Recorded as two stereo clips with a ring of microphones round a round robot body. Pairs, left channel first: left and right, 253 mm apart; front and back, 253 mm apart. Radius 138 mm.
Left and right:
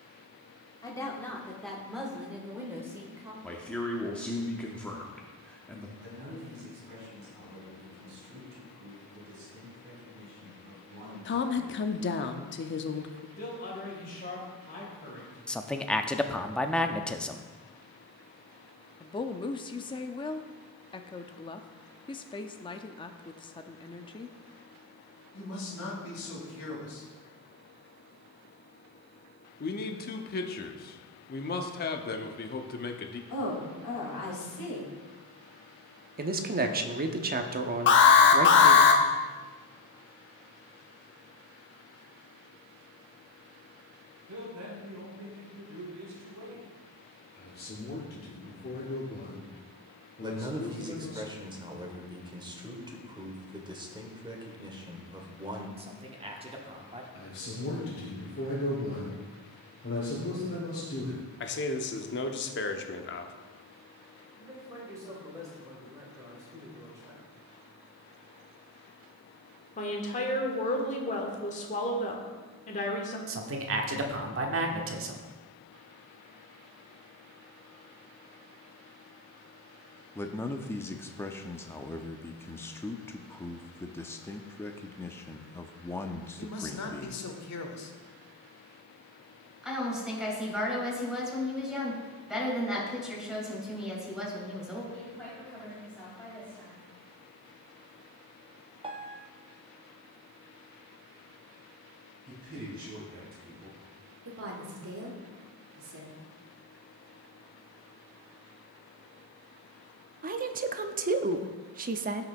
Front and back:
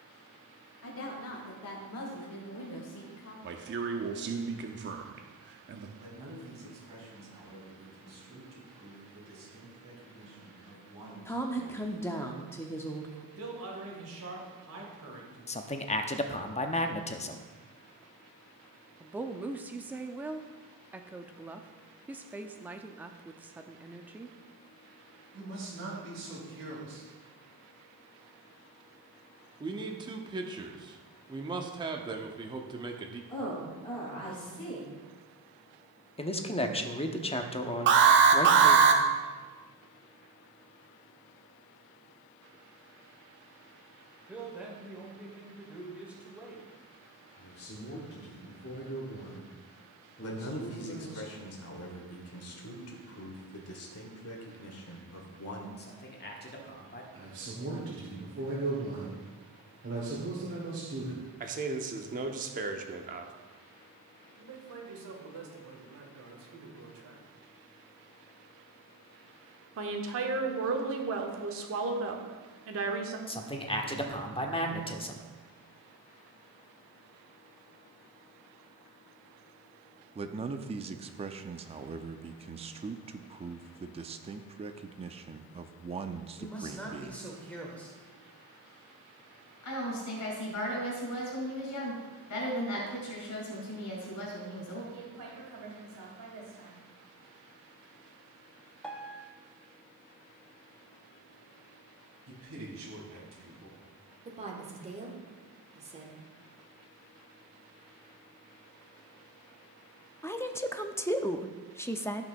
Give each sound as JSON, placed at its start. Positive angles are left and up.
{"t": 0.8, "sound": "a woman speaking", "azimuth_deg": 20, "distance_m": 1.4}
{"t": 3.4, "sound": "a man speaking", "azimuth_deg": 175, "distance_m": 0.8}
{"t": 6.0, "sound": "a man speaking", "azimuth_deg": -115, "distance_m": 5.5}
{"t": 11.2, "sound": "a woman speaking", "azimuth_deg": 80, "distance_m": 0.7}
{"t": 13.4, "sound": "a man speaking", "azimuth_deg": 150, "distance_m": 2.5}
{"t": 15.5, "sound": "a man speaking", "azimuth_deg": 10, "distance_m": 0.6}
{"t": 19.0, "sound": "a woman speaking", "azimuth_deg": 110, "distance_m": 0.6}
{"t": 25.3, "sound": "a man speaking", "azimuth_deg": 130, "distance_m": 2.5}
{"t": 29.6, "sound": "a man speaking", "azimuth_deg": 115, "distance_m": 0.9}
{"t": 33.3, "sound": "a woman speaking", "azimuth_deg": 75, "distance_m": 5.0}
{"t": 36.2, "sound": "a man speaking", "azimuth_deg": -55, "distance_m": 0.9}
{"t": 37.9, "sound": "an alarm", "azimuth_deg": 135, "distance_m": 0.8}
{"t": 44.3, "sound": "a man speaking", "azimuth_deg": -95, "distance_m": 2.5}
{"t": 47.4, "sound": "a man speaking", "azimuth_deg": 45, "distance_m": 1.8}
{"t": 50.2, "sound": "a man speaking", "azimuth_deg": -20, "distance_m": 1.9}
{"t": 55.8, "sound": "a man speaking", "azimuth_deg": -30, "distance_m": 1.7}
{"t": 57.1, "sound": "a man speaking", "azimuth_deg": 135, "distance_m": 2.5}
{"t": 61.4, "sound": "a man speaking", "azimuth_deg": 125, "distance_m": 0.9}
{"t": 64.4, "sound": "a man speaking", "azimuth_deg": -170, "distance_m": 2.5}
{"t": 69.8, "sound": "a woman speaking", "azimuth_deg": 150, "distance_m": 1.4}
{"t": 73.3, "sound": "a man speaking", "azimuth_deg": -65, "distance_m": 1.4}
{"t": 80.2, "sound": "a man speaking", "azimuth_deg": 160, "distance_m": 0.6}
{"t": 86.4, "sound": "a man speaking", "azimuth_deg": 85, "distance_m": 1.5}
{"t": 89.6, "sound": "a woman speaking", "azimuth_deg": 0, "distance_m": 4.0}
{"t": 94.9, "sound": "a woman speaking", "azimuth_deg": 175, "distance_m": 4.0}
{"t": 98.8, "sound": "a piano", "azimuth_deg": -80, "distance_m": 1.1}
{"t": 102.3, "sound": "a man speaking", "azimuth_deg": -150, "distance_m": 4.0}
{"t": 104.2, "sound": "a woman speaking", "azimuth_deg": -120, "distance_m": 1.8}
{"t": 110.2, "sound": "a woman speaking", "azimuth_deg": -75, "distance_m": 0.6}